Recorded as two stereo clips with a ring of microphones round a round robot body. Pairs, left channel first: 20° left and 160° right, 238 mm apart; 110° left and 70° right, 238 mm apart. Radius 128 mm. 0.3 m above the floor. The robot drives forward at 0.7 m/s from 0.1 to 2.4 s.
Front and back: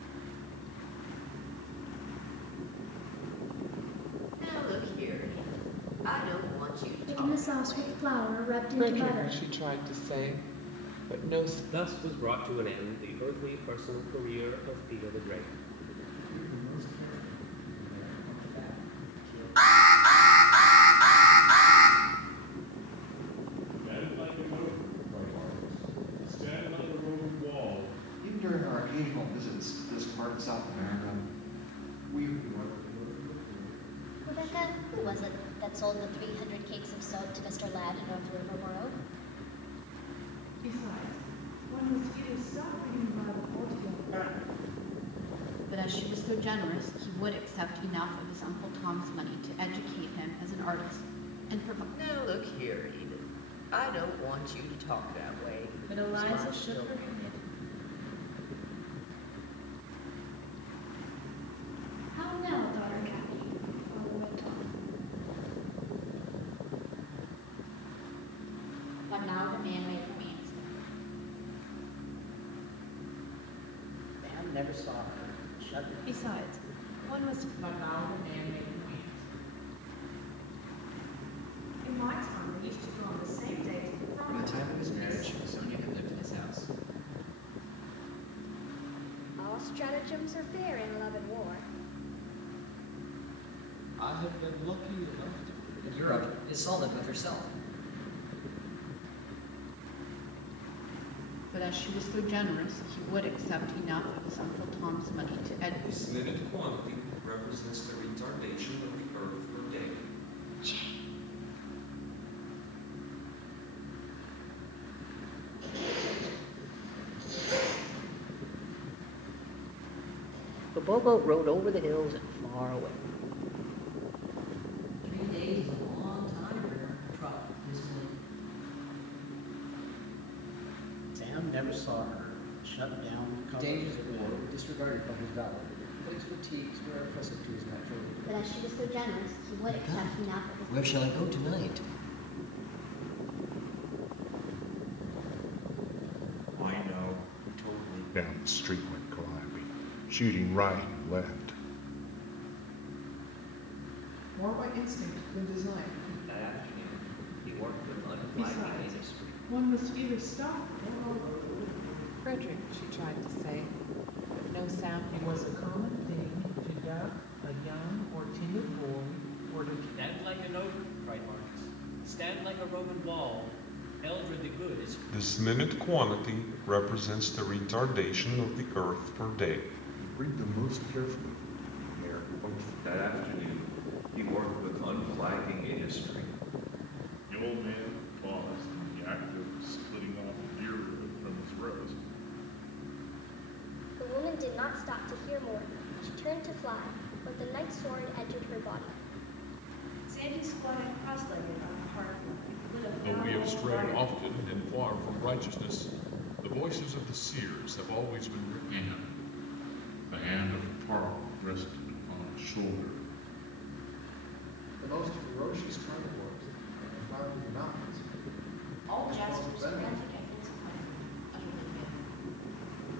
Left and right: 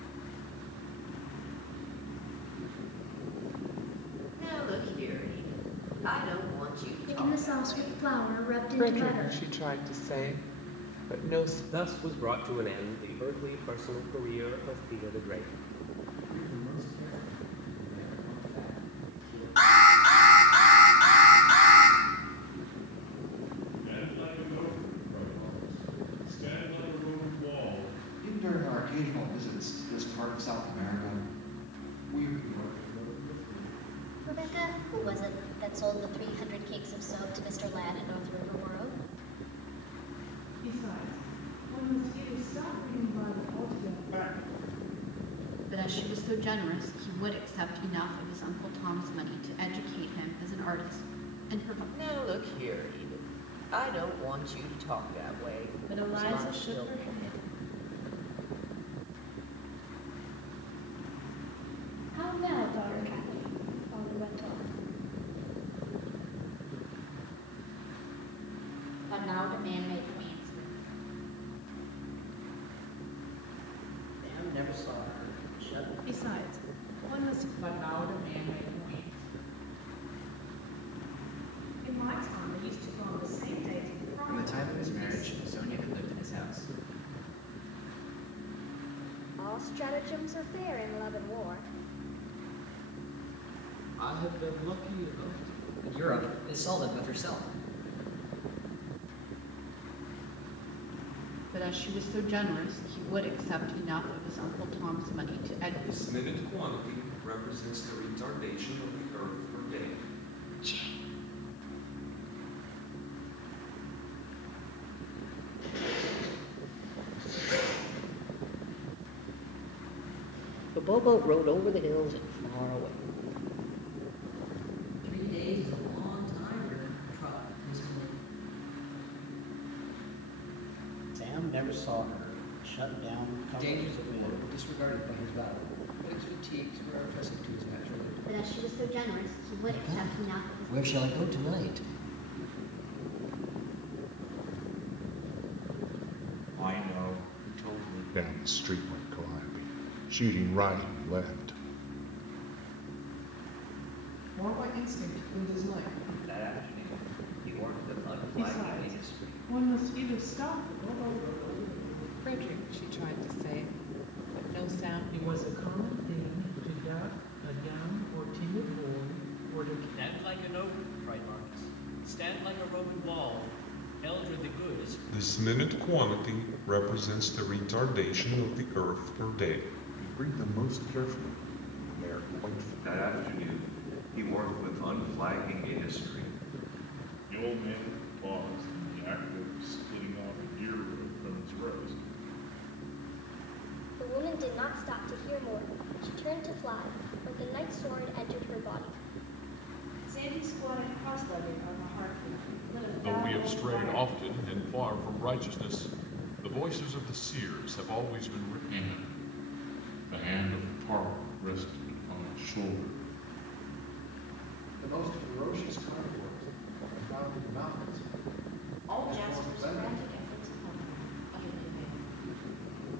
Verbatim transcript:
Making a sauce with flour rubbed into Frederick, butter. she tried to say, but no. s- Thus was brought to an end the earthly personal career of Peter the Great. Here, most carefully, and you add more fat to the pan. Bend like a goat, cried Artemis. Stand like a Roman wall. Even during our occasional visits to this part of South America, We have been wiping another footprint in the Rebecca, who was it soil. that sold the three hundred cakes of soap to Mister Ladd in North Riverboro? Besides, one must either stop reading the Bible altogether. But as she was so generous, he would accept enough of his Uncle Tom's money to educate him as an artist and provide. Now look here, Edith. I don't want you to talk that way. But Eliza shook her head. How now, daughter Kathy, her father went on. But now the man made no answer. Van never saw her, but shut. Besides, one must. But now the man made no answer. In my time, they used to go on the same day to the prom. From the time of his marriage, Sonia had lived in his house. All stratagems are fair in love and war. I have been lucky enough to be in Europe is seldom with herself. But as she was so generous, he would accept enough of his Uncle Tom's money to ed- This limit quantity represents the retardation of the earth for day. Jay. The boat rode over the hills and far away. Three days is a long time for a trot dismally. Sam never saw her, but shut down. The dangers of war were disregarded by his valor, but its fatigues were oppressive to his natural ability. But as she was so generous, he would accept enough of his. Where shall I go tonight? I know, he told me. Down the street went Calliope, shooting right and left. More by instinct than design. That afternoon, he worked with unflagging Besides, industry. One must either stop or. Frederick, she tried to say, but no sound. It was a common thing to duck a young or timid boy, or to. Bend like an oak, cried Marcus. Stand like a Roman wall. Eldred the Good is. This minute quantity represents the retardation of the earth per day. We breed them most carefully, and when they are quite. That afternoon, he worked with unflagging industry. The old man paused in the act of splitting off a deer rib from his roast. The woman did not stop to hear more. She turned to fly, but the knight's sword entered her body. Sandy squatted cross-legged on the hearthrug. Though we have strayed often and far from righteousness, the voices of the seers have always been written. And the hand of power rested upon his shoulder. The most ferocious carnivores are found in the mountains. All Jasper's frantic efforts accompanied utterly vain.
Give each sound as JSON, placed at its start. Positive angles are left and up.
{"t": 4.3, "sound": "a woman speaking", "azimuth_deg": -150, "distance_m": 4.5}
{"t": 7.1, "sound": "a woman speaking", "azimuth_deg": 135, "distance_m": 3.5}
{"t": 8.8, "sound": "a woman speaking", "azimuth_deg": 175, "distance_m": 1.1}
{"t": 11.7, "sound": "a man speaking", "azimuth_deg": -135, "distance_m": 1.0}
{"t": 16.2, "sound": "a man speaking", "azimuth_deg": -140, "distance_m": 6.0}
{"t": 19.6, "sound": "an alarm", "azimuth_deg": 165, "distance_m": 3.0}
{"t": 23.8, "sound": "a man speaking", "azimuth_deg": 140, "distance_m": 4.5}
{"t": 28.2, "sound": "a man speaking", "azimuth_deg": 180, "distance_m": 6.5}
{"t": 32.4, "sound": "a man speaking", "azimuth_deg": 165, "distance_m": 5.5}
{"t": 34.3, "sound": "a woman speaking", "azimuth_deg": -45, "distance_m": 2.0}
{"t": 40.6, "sound": "a woman speaking", "azimuth_deg": -150, "distance_m": 3.5}
{"t": 44.1, "sound": "a man speaking", "azimuth_deg": 175, "distance_m": 6.5}
{"t": 45.7, "sound": "a woman speaking", "azimuth_deg": -90, "distance_m": 2.0}
{"t": 51.9, "sound": "a woman speaking", "azimuth_deg": -15, "distance_m": 1.9}
{"t": 55.9, "sound": "a woman speaking", "azimuth_deg": -115, "distance_m": 2.5}
{"t": 62.1, "sound": "a woman speaking", "azimuth_deg": -135, "distance_m": 6.0}
{"t": 69.1, "sound": "a woman speaking", "azimuth_deg": -105, "distance_m": 8.0}
{"t": 74.2, "sound": "a man speaking", "azimuth_deg": -105, "distance_m": 5.5}
{"t": 76.1, "sound": "a woman speaking", "azimuth_deg": -95, "distance_m": 2.0}
{"t": 77.6, "sound": "a woman speaking", "azimuth_deg": -150, "distance_m": 4.0}
{"t": 81.8, "sound": "a man speaking", "azimuth_deg": -110, "distance_m": 3.0}
{"t": 84.3, "sound": "a man speaking", "azimuth_deg": -170, "distance_m": 3.5}
{"t": 89.4, "sound": "a woman speaking", "azimuth_deg": 45, "distance_m": 1.0}
{"t": 94.0, "sound": "a man speaking", "azimuth_deg": -90, "distance_m": 2.5}
{"t": 95.8, "sound": "a man speaking", "azimuth_deg": -165, "distance_m": 4.0}
{"t": 101.5, "sound": "a woman speaking", "azimuth_deg": -20, "distance_m": 2.0}
{"t": 105.8, "sound": "a man speaking", "azimuth_deg": -150, "distance_m": 7.0}
{"t": 110.6, "sound": "whispering", "azimuth_deg": -160, "distance_m": 3.5}
{"t": 115.6, "sound": "a zipper", "azimuth_deg": 140, "distance_m": 4.5}
{"t": 120.8, "sound": "a man speaking", "azimuth_deg": 125, "distance_m": 0.9}
{"t": 125.0, "sound": "a woman speaking", "azimuth_deg": 145, "distance_m": 3.5}
{"t": 131.2, "sound": "a man speaking", "azimuth_deg": -125, "distance_m": 2.0}
{"t": 133.5, "sound": "a man speaking", "azimuth_deg": 135, "distance_m": 3.5}
{"t": 138.3, "sound": "a woman speaking", "azimuth_deg": -90, "distance_m": 1.6}
{"t": 139.7, "sound": "a man speaking", "azimuth_deg": -20, "distance_m": 2.5}
{"t": 146.5, "sound": "a man speaking", "azimuth_deg": -105, "distance_m": 3.0}
{"t": 148.1, "sound": "a man speaking", "azimuth_deg": -35, "distance_m": 0.9}
{"t": 154.4, "sound": "a woman speaking", "azimuth_deg": -130, "distance_m": 2.5}
{"t": 156.3, "sound": "a man speaking", "azimuth_deg": -95, "distance_m": 7.0}
{"t": 158.4, "sound": "a woman speaking", "azimuth_deg": -165, "distance_m": 5.5}
{"t": 160.7, "sound": "a man speaking", "azimuth_deg": -170, "distance_m": 4.5}
{"t": 162.2, "sound": "a woman speaking", "azimuth_deg": 130, "distance_m": 1.4}
{"t": 165.1, "sound": "a woman speaking", "azimuth_deg": -85, "distance_m": 1.7}
{"t": 170.0, "sound": "a man speaking", "azimuth_deg": 160, "distance_m": 3.0}
{"t": 175.1, "sound": "a man speaking", "azimuth_deg": 105, "distance_m": 1.4}
{"t": 180.0, "sound": "a man speaking", "azimuth_deg": -175, "distance_m": 2.0}
{"t": 182.8, "sound": "a man speaking", "azimuth_deg": -90, "distance_m": 5.0}
{"t": 187.3, "sound": "a man speaking", "azimuth_deg": -130, "distance_m": 3.5}
{"t": 194.0, "sound": "a woman speaking", "azimuth_deg": 75, "distance_m": 1.5}
{"t": 200.1, "sound": "a woman speaking", "azimuth_deg": -135, "distance_m": 6.5}
{"t": 203.0, "sound": "a man speaking", "azimuth_deg": 30, "distance_m": 1.3}
{"t": 208.7, "sound": "a man speaking", "azimuth_deg": -115, "distance_m": 3.0}
{"t": 214.8, "sound": "a man speaking", "azimuth_deg": -110, "distance_m": 9.0}
{"t": 218.9, "sound": "a woman speaking", "azimuth_deg": -150, "distance_m": 9.0}